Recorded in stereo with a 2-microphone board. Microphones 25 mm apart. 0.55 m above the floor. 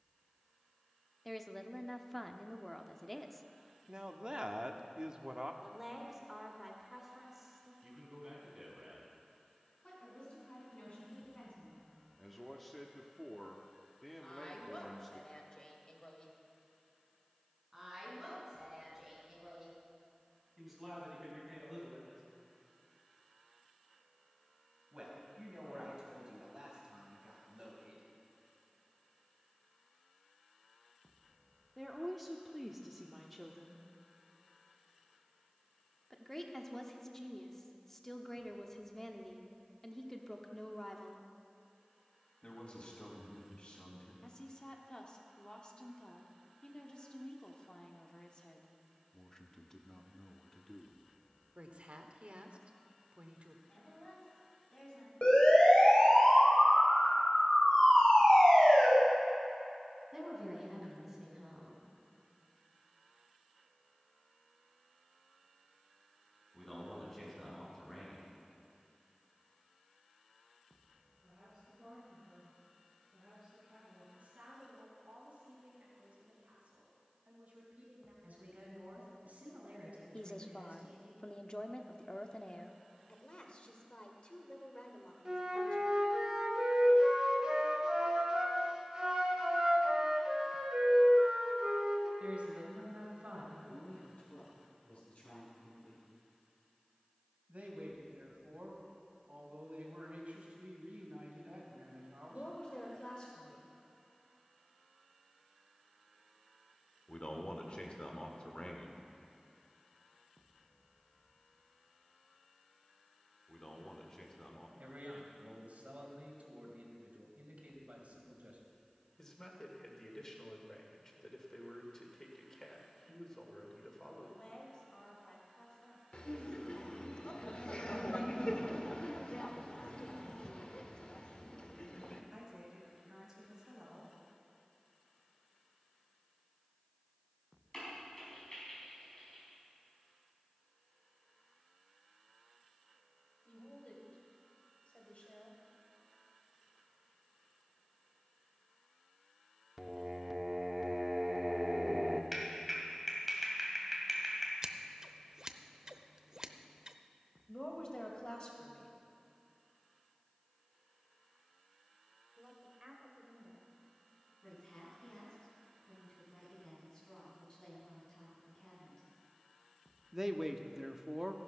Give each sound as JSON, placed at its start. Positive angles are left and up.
{"t": 1.2, "sound": "a woman speaking", "side_deg": 0, "distance_m": 0.8}
{"t": 3.9, "sound": "a man speaking", "side_deg": -35, "distance_m": 0.9}
{"t": 5.6, "sound": "a woman speaking", "side_deg": -5, "distance_m": 1.9}
{"t": 7.8, "sound": "a man speaking", "side_deg": -25, "distance_m": 4.5}
{"t": 9.8, "sound": "a woman speaking", "side_deg": 50, "distance_m": 5.0}
{"t": 12.2, "sound": "a man speaking", "side_deg": 5, "distance_m": 0.9}
{"t": 14.2, "sound": "a woman speaking", "side_deg": 40, "distance_m": 2.5}
{"t": 17.7, "sound": "a woman speaking", "side_deg": -10, "distance_m": 6.0}
{"t": 20.6, "sound": "a man speaking", "side_deg": 0, "distance_m": 5.0}
{"t": 24.9, "sound": "a man speaking", "side_deg": -35, "distance_m": 4.0}
{"t": 31.8, "sound": "a woman speaking", "side_deg": 5, "distance_m": 0.8}
{"t": 36.1, "sound": "a woman speaking", "side_deg": 15, "distance_m": 1.2}
{"t": 42.4, "sound": "a man speaking", "side_deg": 55, "distance_m": 3.5}
{"t": 44.2, "sound": "a woman speaking", "side_deg": 35, "distance_m": 1.4}
{"t": 49.1, "sound": "a man speaking", "side_deg": 20, "distance_m": 1.1}
{"t": 51.5, "sound": "a woman speaking", "side_deg": -55, "distance_m": 1.3}
{"t": 53.7, "sound": "a woman speaking", "side_deg": 30, "distance_m": 4.0}
{"t": 55.2, "sound": "a siren", "side_deg": 50, "distance_m": 4.0}
{"t": 60.1, "sound": "a woman speaking", "side_deg": -10, "distance_m": 4.0}
{"t": 66.5, "sound": "a man speaking", "side_deg": 10, "distance_m": 5.5}
{"t": 71.2, "sound": "a woman speaking", "side_deg": 0, "distance_m": 5.5}
{"t": 74.2, "sound": "a woman speaking", "side_deg": -75, "distance_m": 3.5}
{"t": 78.2, "sound": "a woman speaking", "side_deg": -80, "distance_m": 5.0}
{"t": 80.1, "sound": "a woman speaking", "side_deg": 30, "distance_m": 0.8}
{"t": 83.1, "sound": "a woman speaking", "side_deg": 45, "distance_m": 1.6}
{"t": 85.2, "sound": "a flute", "side_deg": -30, "distance_m": 2.0}
{"t": 92.2, "sound": "a woman speaking", "side_deg": -55, "distance_m": 3.0}
{"t": 93.7, "sound": "a man speaking", "side_deg": 65, "distance_m": 4.5}
{"t": 97.5, "sound": "a man speaking", "side_deg": -70, "distance_m": 3.5}
{"t": 102.3, "sound": "a woman speaking", "side_deg": 45, "distance_m": 1.6}
{"t": 107.1, "sound": "a man speaking", "side_deg": 40, "distance_m": 1.8}
{"t": 113.5, "sound": "a man speaking", "side_deg": 20, "distance_m": 1.8}
{"t": 114.8, "sound": "a man speaking", "side_deg": -70, "distance_m": 3.0}
{"t": 119.2, "sound": "a man speaking", "side_deg": 25, "distance_m": 2.0}
{"t": 124.2, "sound": "a woman speaking", "side_deg": 35, "distance_m": 3.0}
{"t": 126.1, "sound": "laughter", "side_deg": 50, "distance_m": 1.5}
{"t": 132.3, "sound": "a woman speaking", "side_deg": -25, "distance_m": 3.5}
{"t": 137.7, "sound": "a crack", "side_deg": 20, "distance_m": 5.5}
{"t": 143.4, "sound": "a woman speaking", "side_deg": 60, "distance_m": 3.0}
{"t": 149.8, "sound": "singing", "side_deg": -10, "distance_m": 0.9}
{"t": 152.3, "sound": "a clap", "side_deg": -5, "distance_m": 2.0}
{"t": 154.6, "sound": "scissors", "side_deg": -30, "distance_m": 0.6}
{"t": 157.5, "sound": "a woman speaking", "side_deg": 40, "distance_m": 2.5}
{"t": 162.4, "sound": "a woman speaking", "side_deg": -25, "distance_m": 2.0}
{"t": 164.4, "sound": "a woman speaking", "side_deg": 30, "distance_m": 5.5}
{"t": 170.1, "sound": "a man speaking", "side_deg": -20, "distance_m": 0.8}